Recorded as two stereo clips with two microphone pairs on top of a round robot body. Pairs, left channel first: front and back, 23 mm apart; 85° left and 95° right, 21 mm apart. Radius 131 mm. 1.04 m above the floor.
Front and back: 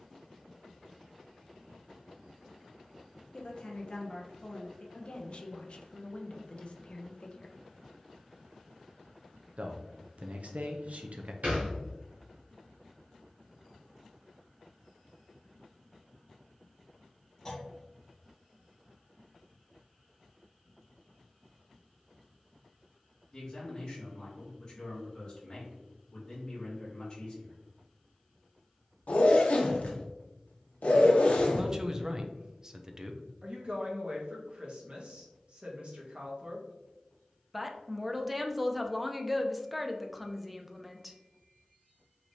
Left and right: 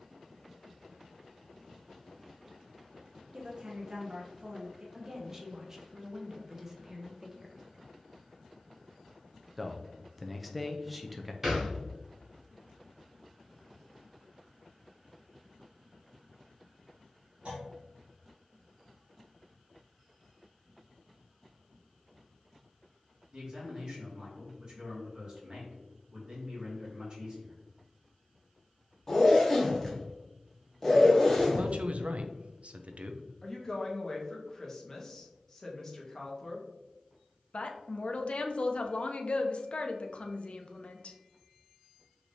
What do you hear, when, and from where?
3.3 s a woman speaking: 40° right, 0.6 m
4.9 s a woman speaking: 25° right, 0.8 m
9.6 s a man speaking: 170° left, 0.6 m
11.4 s a thud: 165° right, 1.0 m
17.4 s a clunk: 60° right, 1.7 m
23.3 s a man speaking: 50° right, 2 m
29.1 s a zipper: 5° left, 1.0 m
31.6 s a man speaking: 115° right, 0.6 m
33.4 s a woman speaking: 150° left, 1.6 m
37.5 s a woman speaking: 100° left, 0.8 m